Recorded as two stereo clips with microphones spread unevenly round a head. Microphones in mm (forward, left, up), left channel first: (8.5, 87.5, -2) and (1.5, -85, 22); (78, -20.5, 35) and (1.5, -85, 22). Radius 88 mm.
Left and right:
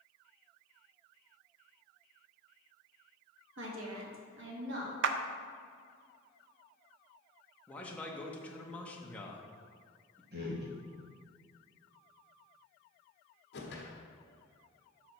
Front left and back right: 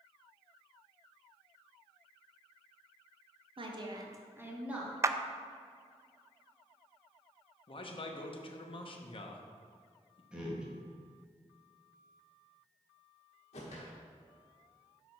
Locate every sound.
3.6 s a woman speaking: 115° right, 1.3 m; by 4.9 s 55° right, 1.7 m
5.0 s a clap: 85° right, 0.5 m
7.7 s a man speaking: 5° left, 1.0 m
10.3 s a man speaking: 65° right, 1.8 m
13.5 s a whoosh: 60° left, 1.3 m